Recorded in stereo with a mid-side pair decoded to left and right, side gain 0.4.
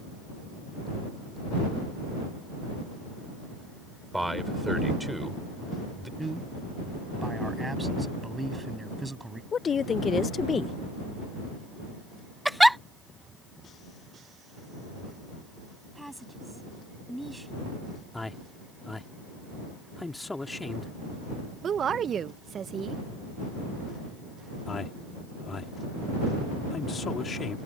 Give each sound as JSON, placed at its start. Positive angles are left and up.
{"t": 4.1, "sound": "a man speaking", "azimuth_deg": -10}
{"t": 6.2, "sound": "a man speaking", "azimuth_deg": -20}
{"t": 9.5, "sound": "a woman speaking", "azimuth_deg": 45}
{"t": 12.4, "sound": "a giggle", "azimuth_deg": -5}
{"t": 15.9, "sound": "a woman speaking", "azimuth_deg": -5}
{"t": 18.1, "sound": "a man speaking", "azimuth_deg": 20}
{"t": 21.6, "sound": "a woman speaking", "azimuth_deg": -55}
{"t": 24.7, "sound": "a man speaking", "azimuth_deg": 45}